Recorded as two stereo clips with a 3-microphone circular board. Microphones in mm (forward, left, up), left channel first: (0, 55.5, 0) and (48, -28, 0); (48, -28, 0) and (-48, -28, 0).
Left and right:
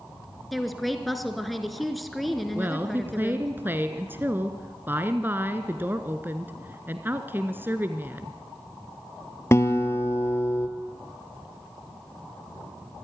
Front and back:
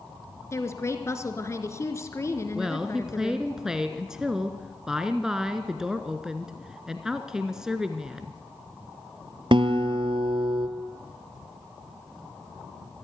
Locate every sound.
0.5 s a woman speaking: 30° left, 1.8 m
2.5 s a woman speaking: 105° right, 1.2 m
9.5 s a guitar: 175° left, 1.4 m